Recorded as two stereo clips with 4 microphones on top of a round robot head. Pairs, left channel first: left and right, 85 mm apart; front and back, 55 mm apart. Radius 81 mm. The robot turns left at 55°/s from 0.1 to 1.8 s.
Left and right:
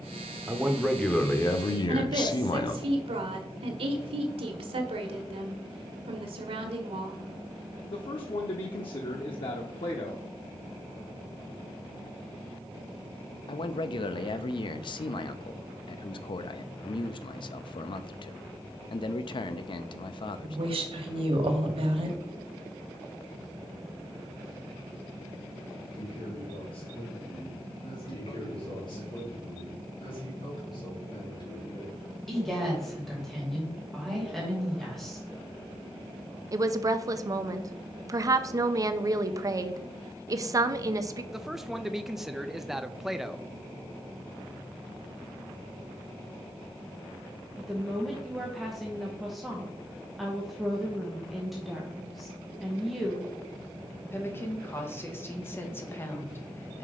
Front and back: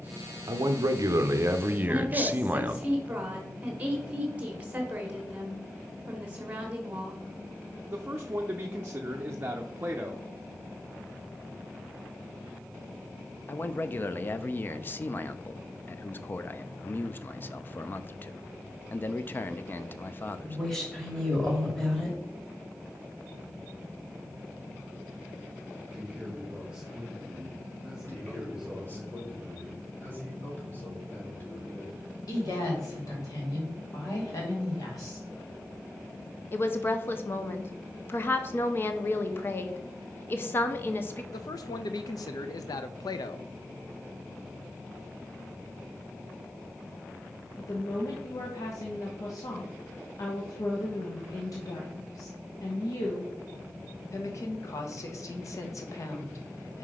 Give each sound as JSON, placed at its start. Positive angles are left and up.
{"t": 0.5, "sound": "a man speaking", "azimuth_deg": -165, "distance_m": 0.6}
{"t": 1.9, "sound": "a woman speaking", "azimuth_deg": -110, "distance_m": 1.2}
{"t": 7.9, "sound": "a man speaking", "azimuth_deg": 120, "distance_m": 0.6}
{"t": 13.5, "sound": "a man speaking", "azimuth_deg": 60, "distance_m": 0.5}
{"t": 20.4, "sound": "a woman speaking", "azimuth_deg": -80, "distance_m": 1.4}
{"t": 25.9, "sound": "a man speaking", "azimuth_deg": 105, "distance_m": 1.7}
{"t": 28.0, "sound": "a man speaking", "azimuth_deg": 60, "distance_m": 4.0}
{"t": 32.3, "sound": "a woman speaking", "azimuth_deg": 0, "distance_m": 3.0}
{"t": 36.5, "sound": "a woman speaking", "azimuth_deg": -45, "distance_m": 0.6}
{"t": 41.3, "sound": "a man speaking", "azimuth_deg": -5, "distance_m": 0.6}
{"t": 47.6, "sound": "a woman speaking", "azimuth_deg": 0, "distance_m": 1.1}
{"t": 54.1, "sound": "a woman speaking", "azimuth_deg": 25, "distance_m": 1.4}